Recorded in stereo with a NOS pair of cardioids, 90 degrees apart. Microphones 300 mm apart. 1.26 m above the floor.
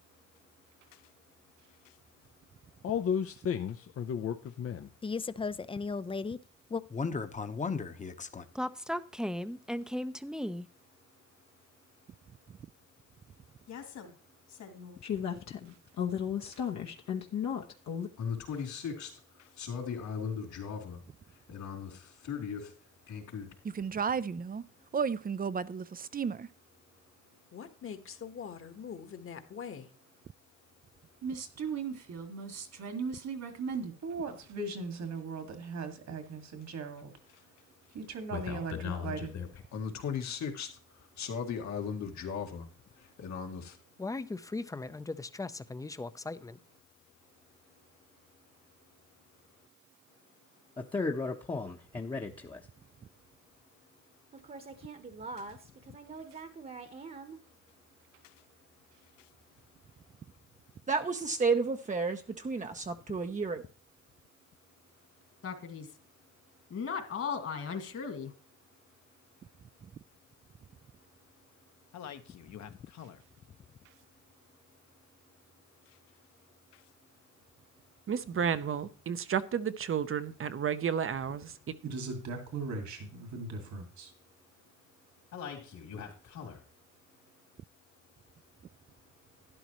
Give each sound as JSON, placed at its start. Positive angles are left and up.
{"t": 2.8, "sound": "a man speaking", "azimuth_deg": 50, "distance_m": 0.7}
{"t": 5.0, "sound": "a woman speaking", "azimuth_deg": 15, "distance_m": 0.5}
{"t": 6.9, "sound": "a man speaking", "azimuth_deg": 25, "distance_m": 1.1}
{"t": 8.6, "sound": "a woman speaking", "azimuth_deg": -5, "distance_m": 0.7}
{"t": 13.7, "sound": "a woman speaking", "azimuth_deg": 65, "distance_m": 3.5}
{"t": 15.0, "sound": "a woman speaking", "azimuth_deg": 65, "distance_m": 1.1}
{"t": 18.2, "sound": "a man speaking", "azimuth_deg": 70, "distance_m": 3.5}
{"t": 23.6, "sound": "a woman speaking", "azimuth_deg": -30, "distance_m": 0.5}
{"t": 27.5, "sound": "a woman speaking", "azimuth_deg": 45, "distance_m": 1.5}
{"t": 31.2, "sound": "a woman speaking", "azimuth_deg": -65, "distance_m": 2.5}
{"t": 34.0, "sound": "a woman speaking", "azimuth_deg": -65, "distance_m": 2.0}
{"t": 38.3, "sound": "a man speaking", "azimuth_deg": 70, "distance_m": 4.0}
{"t": 39.7, "sound": "a man speaking", "azimuth_deg": 70, "distance_m": 1.9}
{"t": 44.0, "sound": "a man speaking", "azimuth_deg": 10, "distance_m": 0.7}
{"t": 50.8, "sound": "a man speaking", "azimuth_deg": 15, "distance_m": 1.0}
{"t": 54.3, "sound": "a woman speaking", "azimuth_deg": -30, "distance_m": 1.2}
{"t": 60.9, "sound": "a woman speaking", "azimuth_deg": -25, "distance_m": 0.7}
{"t": 65.4, "sound": "a man speaking", "azimuth_deg": 50, "distance_m": 2.0}
{"t": 71.9, "sound": "a man speaking", "azimuth_deg": 65, "distance_m": 1.4}
{"t": 78.1, "sound": "a woman speaking", "azimuth_deg": -45, "distance_m": 0.8}
{"t": 81.8, "sound": "a man speaking", "azimuth_deg": -70, "distance_m": 2.5}
{"t": 85.3, "sound": "a man speaking", "azimuth_deg": 70, "distance_m": 3.5}